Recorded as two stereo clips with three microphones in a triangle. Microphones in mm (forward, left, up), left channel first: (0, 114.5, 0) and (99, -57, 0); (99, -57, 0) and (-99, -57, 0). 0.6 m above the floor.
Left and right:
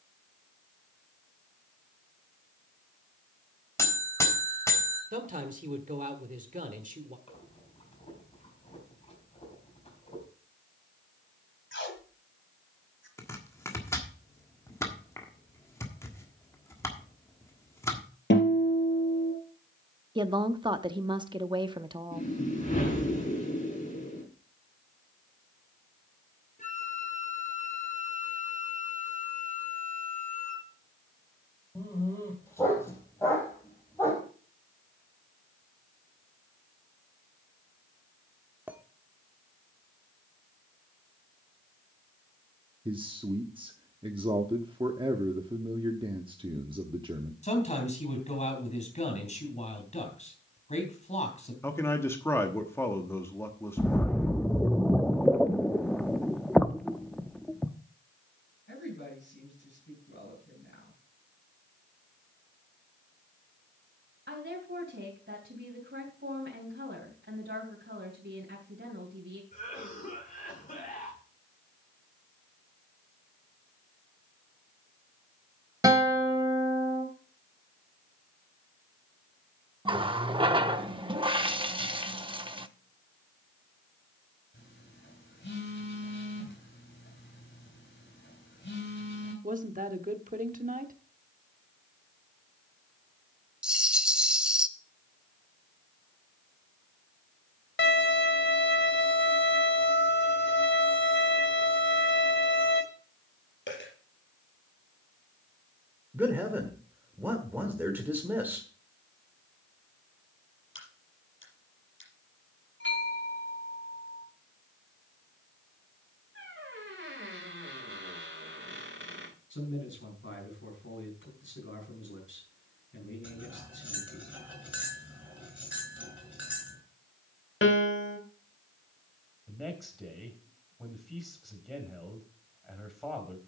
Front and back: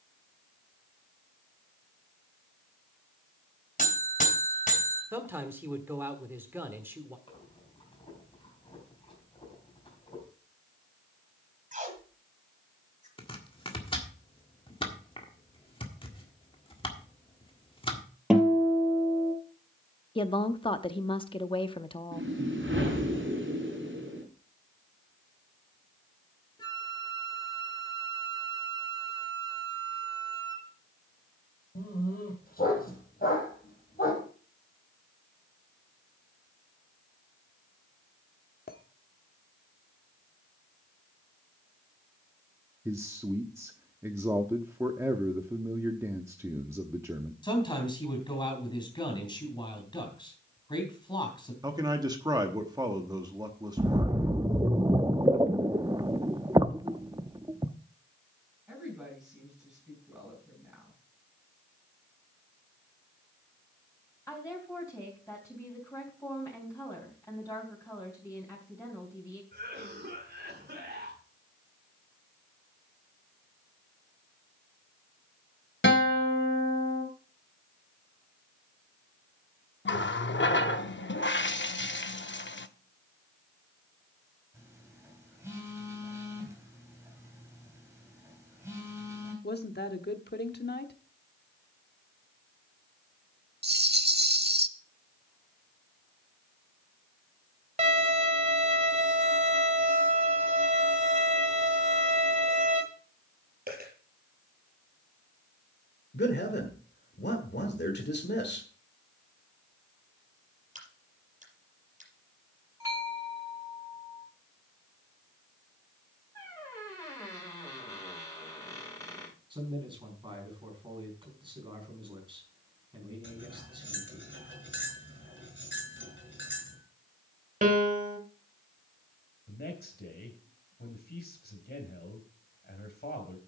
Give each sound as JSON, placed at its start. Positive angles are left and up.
{"t": 3.8, "sound": "a buzzer", "azimuth_deg": 45, "distance_m": 3.5}
{"t": 5.1, "sound": "a man speaking", "azimuth_deg": -100, "distance_m": 1.6}
{"t": 7.3, "sound": "breathing", "azimuth_deg": 65, "distance_m": 4.0}
{"t": 11.7, "sound": "tape being pulled", "azimuth_deg": 130, "distance_m": 1.8}
{"t": 13.2, "sound": "chopping", "azimuth_deg": 50, "distance_m": 1.5}
{"t": 18.3, "sound": "a guitar", "azimuth_deg": 95, "distance_m": 2.5}
{"t": 20.1, "sound": "a woman speaking", "azimuth_deg": -25, "distance_m": 0.7}
{"t": 22.1, "sound": "a whoosh", "azimuth_deg": 170, "distance_m": 4.5}
{"t": 26.6, "sound": "a flute", "azimuth_deg": 70, "distance_m": 3.5}
{"t": 31.8, "sound": "a dog barking", "azimuth_deg": 40, "distance_m": 4.5}
{"t": 38.7, "sound": "a clink", "azimuth_deg": 20, "distance_m": 1.0}
{"t": 42.9, "sound": "a man speaking", "azimuth_deg": -110, "distance_m": 0.8}
{"t": 47.4, "sound": "a man speaking", "azimuth_deg": 65, "distance_m": 3.5}
{"t": 51.6, "sound": "a man speaking", "azimuth_deg": 170, "distance_m": 1.2}
{"t": 53.8, "sound": "a splash", "azimuth_deg": -165, "distance_m": 0.5}
{"t": 58.7, "sound": "a woman speaking", "azimuth_deg": 95, "distance_m": 6.5}
{"t": 64.3, "sound": "a woman speaking", "azimuth_deg": -75, "distance_m": 3.0}
{"t": 69.5, "sound": "a cough", "azimuth_deg": 160, "distance_m": 2.0}
{"t": 75.8, "sound": "a guitar", "azimuth_deg": 10, "distance_m": 2.5}
{"t": 79.8, "sound": "a running tap", "azimuth_deg": 5, "distance_m": 0.6}
{"t": 84.5, "sound": "a phone buzzing", "azimuth_deg": 105, "distance_m": 4.0}
{"t": 89.4, "sound": "a woman speaking", "azimuth_deg": -20, "distance_m": 1.0}
{"t": 93.6, "sound": "a rattle", "azimuth_deg": -145, "distance_m": 0.8}
{"t": 97.8, "sound": "a violin", "azimuth_deg": 125, "distance_m": 1.8}
{"t": 103.7, "sound": "a dropped coin", "azimuth_deg": 140, "distance_m": 3.5}
{"t": 106.1, "sound": "a man speaking", "azimuth_deg": 20, "distance_m": 1.6}
{"t": 110.8, "sound": "a crack", "azimuth_deg": 130, "distance_m": 5.0}
{"t": 112.8, "sound": "a bell", "azimuth_deg": 105, "distance_m": 6.0}
{"t": 116.3, "sound": "a squeak", "azimuth_deg": -75, "distance_m": 3.0}
{"t": 119.5, "sound": "a man speaking", "azimuth_deg": 115, "distance_m": 5.0}
{"t": 123.2, "sound": "cutlery clinking", "azimuth_deg": 25, "distance_m": 5.5}
{"t": 127.6, "sound": "a piano", "azimuth_deg": 135, "distance_m": 1.0}
{"t": 129.5, "sound": "a man speaking", "azimuth_deg": 30, "distance_m": 3.5}